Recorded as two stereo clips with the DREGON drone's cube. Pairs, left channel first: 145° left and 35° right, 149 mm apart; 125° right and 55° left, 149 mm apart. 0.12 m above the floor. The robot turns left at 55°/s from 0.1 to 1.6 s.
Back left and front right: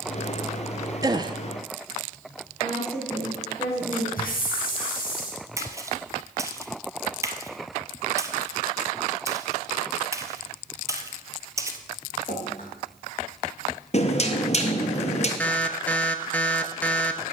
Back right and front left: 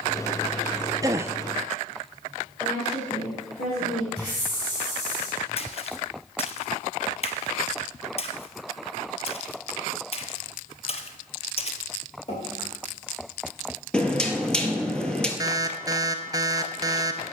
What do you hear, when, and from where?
1.0 s a gasp: 10° left, 0.6 m; by 1.4 s 10° right, 0.6 m
2.6 s a woman speaking: 145° right, 4 m
4.2 s a hiss: 160° left, 4.5 m
5.6 s a splash: 95° right, 0.9 m
12.3 s dripping: 170° right, 3.5 m
13.9 s knocking: 155° left, 1.3 m
15.4 s an alarm: 75° left, 0.8 m